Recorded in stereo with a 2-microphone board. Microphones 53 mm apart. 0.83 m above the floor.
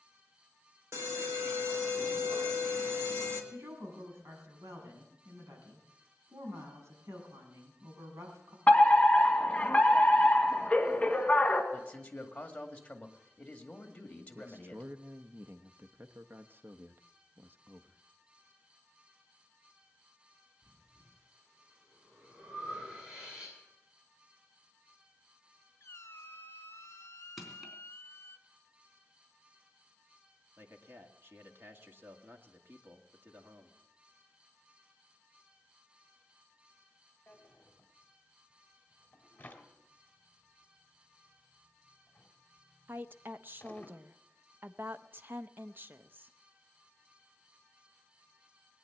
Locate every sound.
0.9 s an alarm: 60° right (ahead or behind), 2.5 m
3.5 s a woman speaking: 55° right (ahead or behind), 6 m
8.7 s a fire alarm: 25° left (ahead or behind), 2 m
11.7 s a man speaking: 25° left (ahead or behind), 1.9 m
14.3 s a man speaking: 40° right (ahead or behind), 0.8 m
20.6 s breathing: 15° right (ahead or behind), 8.5 m
25.8 s a squeak: 55° left (ahead or behind), 0.9 m
27.4 s crushing: centre (ahead or behind), 3.5 m
30.6 s a man speaking: 45° right (ahead or behind), 1.8 m
37.3 s a drawer: 30° left (ahead or behind), 2 m
42.9 s a woman speaking: 40° right (ahead or behind), 0.8 m